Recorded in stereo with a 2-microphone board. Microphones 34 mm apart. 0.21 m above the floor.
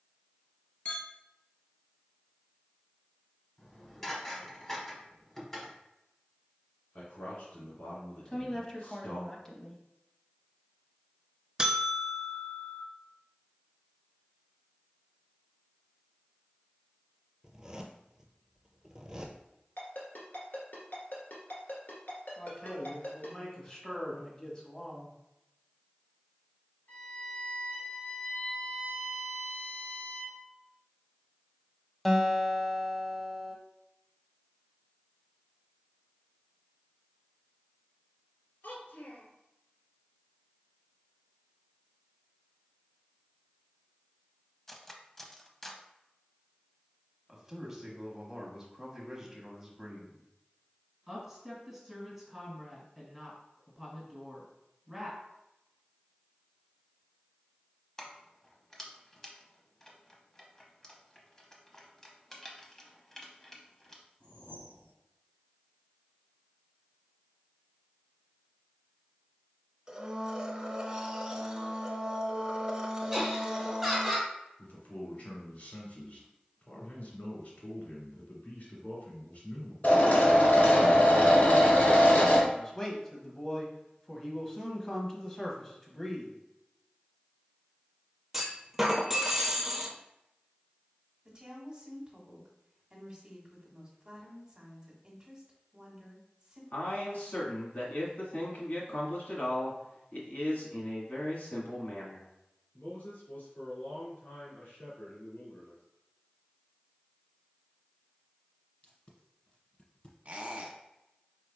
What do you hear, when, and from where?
0.8 s a clink: 45° left (ahead or behind), 0.9 m
3.6 s dishes clattering: 10° left (ahead or behind), 1.0 m
7.0 s a man speaking: 60° left (ahead or behind), 1.9 m
8.2 s a woman speaking: 20° left (ahead or behind), 1.0 m
11.6 s a buzzer: 20° right (ahead or behind), 0.7 m
17.4 s a zipper: 20° right (ahead or behind), 0.8 m
19.8 s a ringtone: 70° left (ahead or behind), 1.9 m
22.4 s a man speaking: 20° left (ahead or behind), 1.5 m
26.9 s a violin: 85° left, 2.5 m
32.0 s a guitar: 5° left (ahead or behind), 0.9 m
38.6 s a child speaking: 75° left (ahead or behind), 1.9 m
44.7 s cutlery clinking: 10° left (ahead or behind), 0.5 m
47.3 s a man speaking: 10° right (ahead or behind), 1.2 m
51.1 s a woman speaking: 5° right (ahead or behind), 1.7 m
58.0 s keys jangling: 20° left (ahead or behind), 0.8 m
64.2 s a whoosh: 45° left (ahead or behind), 2 m
69.9 s a blender: 25° right (ahead or behind), 1.0 m
73.1 s laughter: 5° right (ahead or behind), 1.4 m
74.6 s a man speaking: 50° left (ahead or behind), 2.5 m
79.8 s a drill: 60° left (ahead or behind), 1.8 m
82.5 s a man speaking: 15° left (ahead or behind), 1.0 m
88.3 s a clunk: 10° right (ahead or behind), 0.8 m
91.2 s a woman speaking: 25° right (ahead or behind), 1.5 m
96.7 s a man speaking: 50° left (ahead or behind), 1.6 m
102.7 s a man speaking: 60° left (ahead or behind), 2.5 m
108.8 s tape being pulled: 40° left (ahead or behind), 1.2 m
110.2 s a squeak: 45° right (ahead or behind), 0.9 m